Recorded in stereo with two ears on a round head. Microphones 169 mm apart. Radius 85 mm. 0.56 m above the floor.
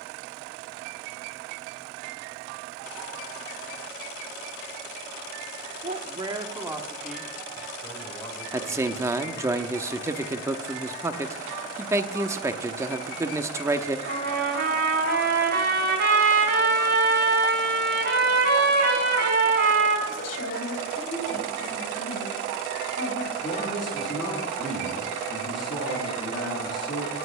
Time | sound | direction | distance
5.8 | a man speaking | 35° right (ahead or behind) | 1.2 m
8.5 | a man speaking | 15° right (ahead or behind) | 0.9 m
14.1 | a trumpet | 55° right (ahead or behind) | 4.5 m
20.1 | a woman speaking | 70° left (ahead or behind) | 3 m
23.4 | a man speaking | centre (ahead or behind) | 8 m